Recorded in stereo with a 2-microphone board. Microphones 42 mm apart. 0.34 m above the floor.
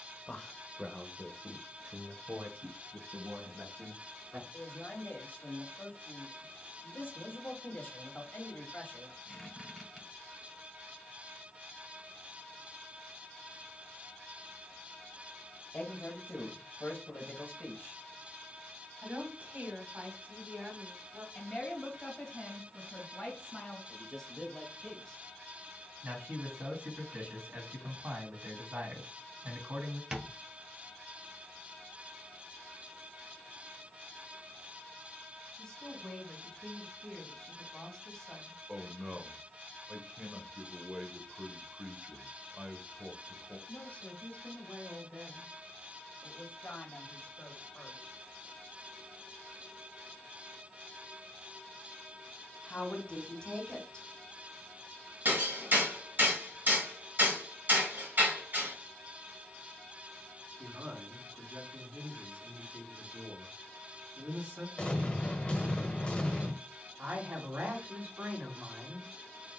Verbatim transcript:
Background singapore is the one imagine that It was nine days from the first to this miserable condition without any refreshing. eighteen thirty-two, first political speech. I don't care if I flee the army. Well, and Mary looked up at him with her bright smile. But we just live like pigs. Now she was so superstitious as to comply with their desires, and accordingly she still wavered between the fear that she had lost her son. Oh no, I cannot give away the pretty creature. I have talked to Cole. No, sir, he's been away all day. It was Diamond who spoke first. How would Dickie take it? Behind, projecting hinges indicated a door. And in the center... I have a rat loose brain of mine.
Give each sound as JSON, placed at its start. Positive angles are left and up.
{"t": 0.3, "sound": "a man speaking", "side_deg": 25, "distance_m": 0.9}
{"t": 4.5, "sound": "a man speaking", "side_deg": 50, "distance_m": 1.9}
{"t": 9.2, "sound": "a squeak", "side_deg": 0, "distance_m": 2.0}
{"t": 15.7, "sound": "a man speaking", "side_deg": 50, "distance_m": 1.3}
{"t": 19.0, "sound": "a woman speaking", "side_deg": -40, "distance_m": 1.8}
{"t": 21.4, "sound": "a woman speaking", "side_deg": 20, "distance_m": 2.0}
{"t": 23.9, "sound": "a man speaking", "side_deg": 5, "distance_m": 1.8}
{"t": 26.0, "sound": "a man speaking", "side_deg": -60, "distance_m": 2.5}
{"t": 30.1, "sound": "tapping", "side_deg": -20, "distance_m": 1.2}
{"t": 35.5, "sound": "a woman speaking", "side_deg": 10, "distance_m": 2.5}
{"t": 38.7, "sound": "a man speaking", "side_deg": -20, "distance_m": 0.9}
{"t": 43.7, "sound": "a woman speaking", "side_deg": 40, "distance_m": 1.4}
{"t": 46.2, "sound": "a woman speaking", "side_deg": 45, "distance_m": 1.9}
{"t": 52.6, "sound": "a woman speaking", "side_deg": 20, "distance_m": 2.5}
{"t": 55.2, "sound": "hammering", "side_deg": -55, "distance_m": 2.5}
{"t": 60.6, "sound": "a man speaking", "side_deg": -55, "distance_m": 2.5}
{"t": 64.8, "sound": "an explosion", "side_deg": 25, "distance_m": 1.5}
{"t": 67.0, "sound": "a man speaking", "side_deg": -55, "distance_m": 2.5}